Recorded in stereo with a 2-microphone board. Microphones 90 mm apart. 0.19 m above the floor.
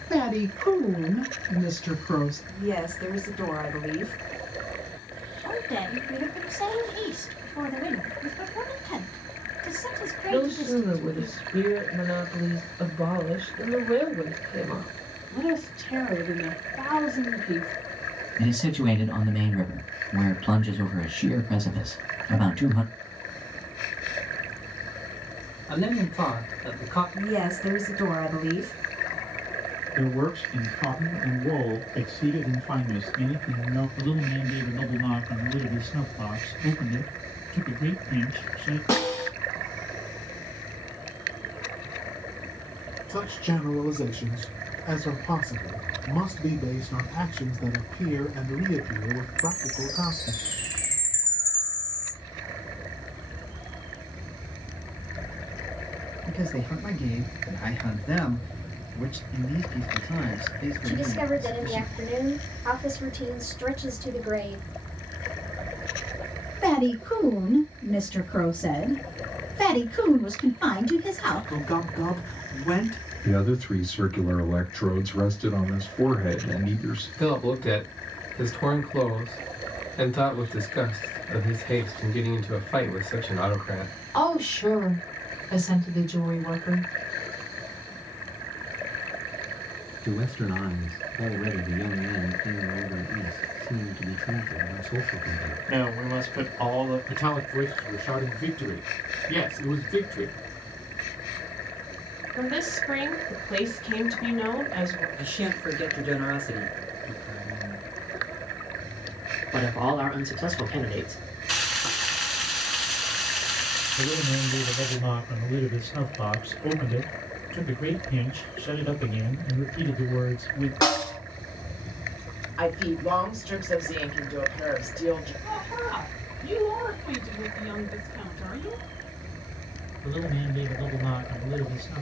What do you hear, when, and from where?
0.1 s a woman speaking: 40° left (ahead or behind), 1.9 m
2.5 s a woman speaking: 15° left (ahead or behind), 1.5 m
5.5 s a woman speaking: 25° left (ahead or behind), 1.1 m
10.3 s a woman speaking: 20° right (ahead or behind), 1.0 m
15.3 s a woman speaking: centre (ahead or behind), 1.5 m
18.4 s a man speaking: 5° right (ahead or behind), 1.4 m
25.7 s a man speaking: 25° left (ahead or behind), 1.1 m
27.1 s a woman speaking: 35° right (ahead or behind), 1.5 m
30.0 s a man speaking: centre (ahead or behind), 1.3 m
34.0 s a man speaking: 20° left (ahead or behind), 1.6 m
38.9 s a snare drum: 30° left (ahead or behind), 1.8 m
43.1 s a man speaking: 25° left (ahead or behind), 1.1 m
49.4 s a chime: 45° left (ahead or behind), 1.6 m
56.3 s a man speaking: 15° left (ahead or behind), 1.0 m
60.8 s a woman speaking: 30° right (ahead or behind), 1.2 m
66.6 s a woman speaking: 10° left (ahead or behind), 1.2 m
71.5 s a man speaking: 35° left (ahead or behind), 1.2 m
73.2 s a man speaking: 5° left (ahead or behind), 1.4 m
77.2 s a man speaking: 20° left (ahead or behind), 1.1 m
84.1 s a woman speaking: 40° left (ahead or behind), 1.8 m
90.0 s a man speaking: 20° right (ahead or behind), 2 m
95.7 s a man speaking: 25° right (ahead or behind), 1.2 m
97.1 s a man speaking: 30° left (ahead or behind), 1.9 m
102.4 s a woman speaking: centre (ahead or behind), 1.8 m
105.2 s a man speaking: 20° right (ahead or behind), 1.6 m
109.5 s a man speaking: 15° right (ahead or behind), 1.3 m
111.5 s frying: centre (ahead or behind), 0.9 m
114.0 s a man speaking: 30° left (ahead or behind), 1.7 m
120.8 s a snare drum: 50° left (ahead or behind), 0.8 m
122.6 s a woman speaking: 15° right (ahead or behind), 1.6 m
125.4 s a woman speaking: 20° right (ahead or behind), 1.9 m
130.0 s a man speaking: 30° left (ahead or behind), 2 m